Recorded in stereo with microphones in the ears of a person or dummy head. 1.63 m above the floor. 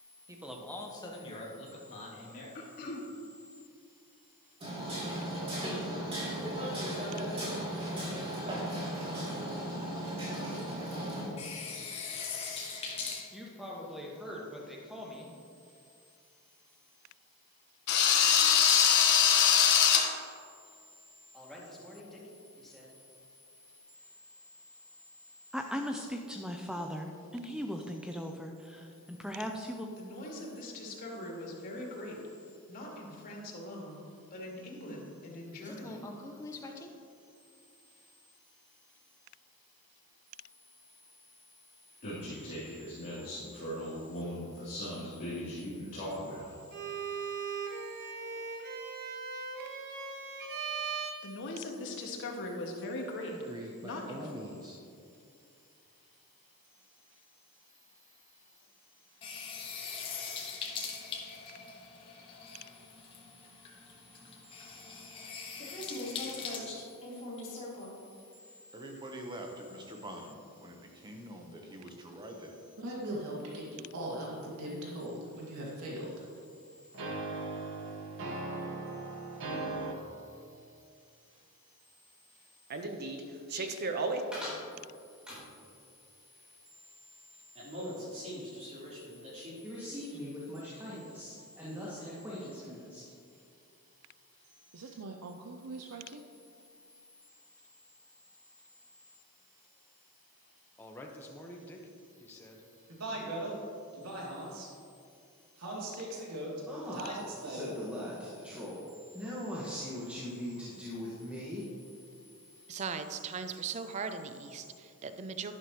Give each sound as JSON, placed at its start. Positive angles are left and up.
{"t": 0.3, "sound": "a man speaking", "side_deg": -20, "distance_m": 0.9}
{"t": 2.5, "sound": "throat clearing", "side_deg": 50, "distance_m": 1.7}
{"t": 4.6, "sound": "hammering", "side_deg": -30, "distance_m": 3.0}
{"t": 11.4, "sound": "a running tap", "side_deg": 30, "distance_m": 1.4}
{"t": 13.3, "sound": "a woman speaking", "side_deg": 0, "distance_m": 2.0}
{"t": 17.9, "sound": "a drill", "side_deg": 60, "distance_m": 1.4}
{"t": 21.3, "sound": "a man speaking", "side_deg": 0, "distance_m": 2.5}
{"t": 25.5, "sound": "a woman speaking", "side_deg": 0, "distance_m": 0.5}
{"t": 30.0, "sound": "a woman speaking", "side_deg": 45, "distance_m": 2.5}
{"t": 35.6, "sound": "a woman speaking", "side_deg": 15, "distance_m": 1.2}
{"t": 42.0, "sound": "a man speaking", "side_deg": 45, "distance_m": 3.5}
{"t": 46.7, "sound": "a violin", "side_deg": -55, "distance_m": 1.0}
{"t": 51.2, "sound": "a woman speaking", "side_deg": 65, "distance_m": 1.8}
{"t": 53.3, "sound": "a man speaking", "side_deg": -15, "distance_m": 0.7}
{"t": 59.2, "sound": "a running tap", "side_deg": 30, "distance_m": 1.4}
{"t": 65.6, "sound": "a woman speaking", "side_deg": 35, "distance_m": 4.0}
{"t": 68.7, "sound": "a man speaking", "side_deg": -20, "distance_m": 1.1}
{"t": 72.8, "sound": "a woman speaking", "side_deg": -75, "distance_m": 2.0}
{"t": 76.9, "sound": "a piano", "side_deg": -70, "distance_m": 1.8}
{"t": 82.7, "sound": "a man speaking", "side_deg": -55, "distance_m": 1.1}
{"t": 84.3, "sound": "a cupboard door", "side_deg": -5, "distance_m": 4.0}
{"t": 87.5, "sound": "a man speaking", "side_deg": -35, "distance_m": 4.0}
{"t": 89.6, "sound": "a man speaking", "side_deg": -10, "distance_m": 2.0}
{"t": 94.7, "sound": "a woman speaking", "side_deg": -80, "distance_m": 0.7}
{"t": 100.8, "sound": "a man speaking", "side_deg": 10, "distance_m": 1.1}
{"t": 102.9, "sound": "a man speaking", "side_deg": -90, "distance_m": 3.0}
{"t": 106.7, "sound": "a man speaking", "side_deg": -5, "distance_m": 1.7}
{"t": 112.7, "sound": "a woman speaking", "side_deg": -35, "distance_m": 0.6}